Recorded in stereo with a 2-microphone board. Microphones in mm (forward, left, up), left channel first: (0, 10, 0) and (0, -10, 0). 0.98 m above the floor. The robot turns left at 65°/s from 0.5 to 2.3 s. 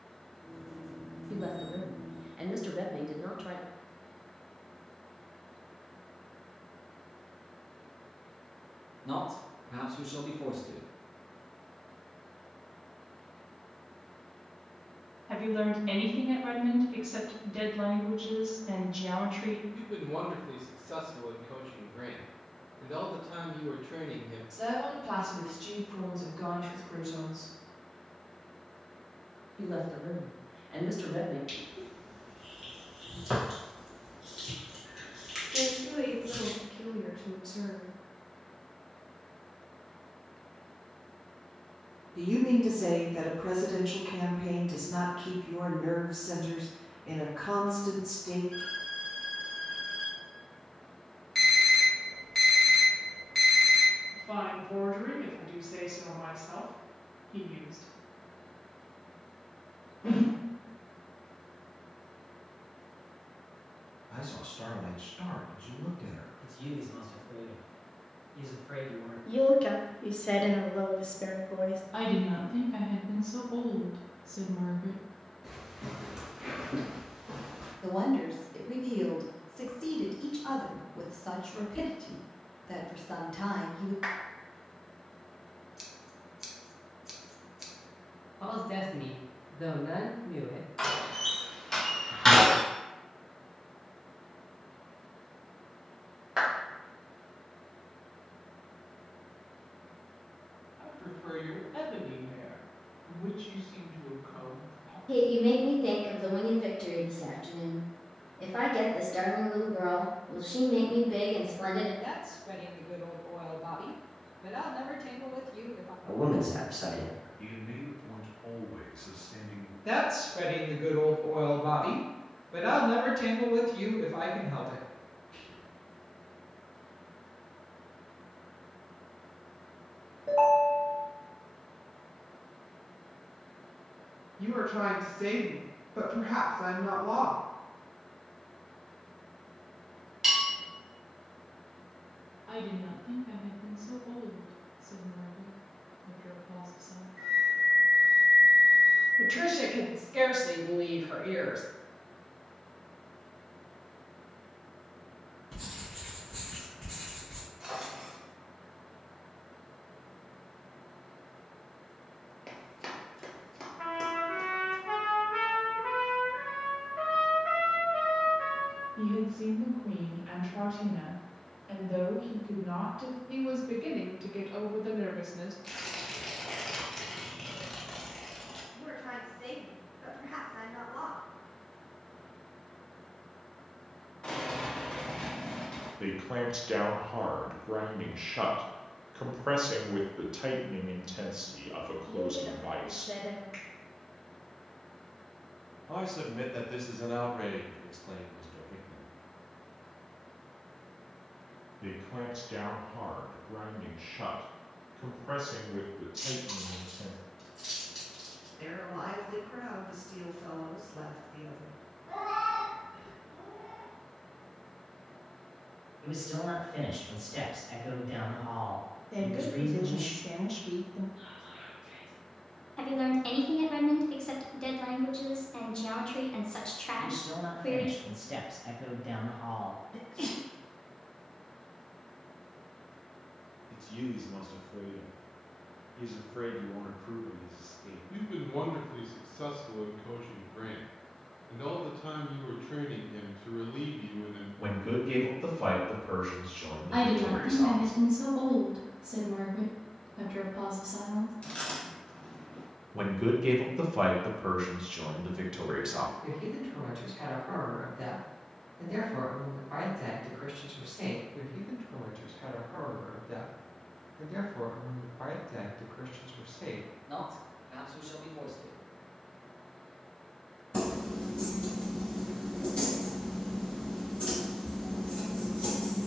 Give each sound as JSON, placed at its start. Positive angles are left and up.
{"t": 1.3, "sound": "a woman speaking", "azimuth_deg": -80, "distance_m": 0.5}
{"t": 9.1, "sound": "a man speaking", "side_deg": -5, "distance_m": 1.0}
{"t": 15.3, "sound": "a woman speaking", "side_deg": -35, "distance_m": 0.8}
{"t": 19.7, "sound": "a man speaking", "side_deg": 25, "distance_m": 0.9}
{"t": 24.5, "sound": "a woman speaking", "side_deg": -5, "distance_m": 1.6}
{"t": 29.6, "sound": "a woman speaking", "side_deg": -10, "distance_m": 1.0}
{"t": 31.5, "sound": "crushing", "side_deg": -10, "distance_m": 1.1}
{"t": 35.5, "sound": "a woman speaking", "side_deg": 10, "distance_m": 0.8}
{"t": 42.1, "sound": "a woman speaking", "side_deg": -10, "distance_m": 1.1}
{"t": 48.5, "sound": "a violin", "side_deg": 55, "distance_m": 0.6}
{"t": 51.4, "sound": "an alarm", "side_deg": 10, "distance_m": 1.1}
{"t": 54.1, "sound": "a woman speaking", "side_deg": -30, "distance_m": 1.3}
{"t": 60.0, "sound": "a whoosh", "side_deg": 50, "distance_m": 0.8}
{"t": 64.1, "sound": "a man speaking", "side_deg": 75, "distance_m": 1.3}
{"t": 66.4, "sound": "a man speaking", "side_deg": -10, "distance_m": 1.7}
{"t": 69.3, "sound": "a woman speaking", "side_deg": 55, "distance_m": 0.5}
{"t": 71.9, "sound": "a woman speaking", "side_deg": 30, "distance_m": 0.6}
{"t": 75.4, "sound": "footsteps", "side_deg": 0, "distance_m": 1.1}
{"t": 77.8, "sound": "a woman speaking", "side_deg": 30, "distance_m": 0.6}
{"t": 84.0, "sound": "a clap", "side_deg": -70, "distance_m": 1.8}
{"t": 85.8, "sound": "scissors", "side_deg": -15, "distance_m": 0.5}
{"t": 88.4, "sound": "a man speaking", "side_deg": 35, "distance_m": 0.5}
{"t": 90.8, "sound": "a door slam", "side_deg": 25, "distance_m": 0.6}
{"t": 96.4, "sound": "a clap", "side_deg": -40, "distance_m": 0.9}
{"t": 100.8, "sound": "a woman speaking", "side_deg": 50, "distance_m": 1.2}
{"t": 105.1, "sound": "a woman speaking", "side_deg": 30, "distance_m": 1.0}
{"t": 112.0, "sound": "a woman speaking", "side_deg": 20, "distance_m": 1.6}
{"t": 116.0, "sound": "a man speaking", "side_deg": 20, "distance_m": 1.4}
{"t": 117.4, "sound": "a man speaking", "side_deg": 40, "distance_m": 0.9}
{"t": 119.8, "sound": "a woman speaking", "side_deg": 15, "distance_m": 1.0}
{"t": 125.3, "sound": "whispering", "side_deg": 35, "distance_m": 1.0}
{"t": 130.3, "sound": "a ringtone", "side_deg": -75, "distance_m": 0.8}
{"t": 134.4, "sound": "a woman speaking", "side_deg": -15, "distance_m": 0.7}
{"t": 140.2, "sound": "a bell", "side_deg": -20, "distance_m": 1.2}
{"t": 142.5, "sound": "a woman speaking", "side_deg": -25, "distance_m": 0.8}
{"t": 147.2, "sound": "a flute", "side_deg": -15, "distance_m": 1.8}
{"t": 149.2, "sound": "a woman speaking", "side_deg": -30, "distance_m": 0.9}
{"t": 155.5, "sound": "writing", "side_deg": 20, "distance_m": 1.0}
{"t": 157.6, "sound": "a drawer", "side_deg": -40, "distance_m": 1.1}
{"t": 162.5, "sound": "running footsteps", "side_deg": 5, "distance_m": 1.0}
{"t": 163.8, "sound": "a trumpet", "side_deg": -50, "distance_m": 1.2}
{"t": 169.0, "sound": "a woman speaking", "side_deg": -30, "distance_m": 1.5}
{"t": 173.3, "sound": "a woman speaking", "side_deg": -20, "distance_m": 0.6}
{"t": 175.6, "sound": "tearing paper", "side_deg": 20, "distance_m": 0.5}
{"t": 178.7, "sound": "a woman speaking", "side_deg": -65, "distance_m": 1.7}
{"t": 184.2, "sound": "a rattle", "side_deg": 45, "distance_m": 0.9}
{"t": 186.0, "sound": "a man speaking", "side_deg": -35, "distance_m": 0.5}
{"t": 192.1, "sound": "a woman speaking", "side_deg": 15, "distance_m": 1.8}
{"t": 193.5, "sound": "a finger snap", "side_deg": 0, "distance_m": 1.9}
{"t": 195.9, "sound": "a man speaking", "side_deg": 15, "distance_m": 0.5}
{"t": 201.8, "sound": "a man speaking", "side_deg": -25, "distance_m": 1.3}
{"t": 206.2, "sound": "chewing", "side_deg": -5, "distance_m": 1.8}
{"t": 208.6, "sound": "a woman speaking", "side_deg": 5, "distance_m": 1.8}
{"t": 212.1, "sound": "a cat meowing", "side_deg": -35, "distance_m": 0.7}
{"t": 216.0, "sound": "a man speaking", "side_deg": -5, "distance_m": 1.8}
{"t": 219.1, "sound": "a woman speaking", "side_deg": 5, "distance_m": 0.6}
{"t": 221.2, "sound": "whispering", "side_deg": -60, "distance_m": 1.1}
{"t": 222.8, "sound": "a woman speaking", "side_deg": 35, "distance_m": 0.6}
{"t": 227.0, "sound": "a man speaking", "side_deg": -15, "distance_m": 0.6}
{"t": 229.9, "sound": "a sneeze", "side_deg": 40, "distance_m": 0.7}
{"t": 233.7, "sound": "a man speaking", "side_deg": 25, "distance_m": 0.7}
{"t": 238.1, "sound": "a man speaking", "side_deg": 55, "distance_m": 0.7}
{"t": 244.6, "sound": "a man speaking", "side_deg": 5, "distance_m": 1.3}
{"t": 246.9, "sound": "a woman speaking", "side_deg": -60, "distance_m": 1.1}
{"t": 251.4, "sound": "chewing", "side_deg": 75, "distance_m": 0.7}
{"t": 252.9, "sound": "a man speaking", "side_deg": -35, "distance_m": 0.5}
{"t": 256.2, "sound": "a man speaking", "side_deg": -25, "distance_m": 1.6}
{"t": 261.3, "sound": "a man speaking", "side_deg": 35, "distance_m": 0.6}
{"t": 267.1, "sound": "a man speaking", "side_deg": 10, "distance_m": 1.5}
{"t": 270.7, "sound": "keys jangling", "side_deg": 80, "distance_m": 1.5}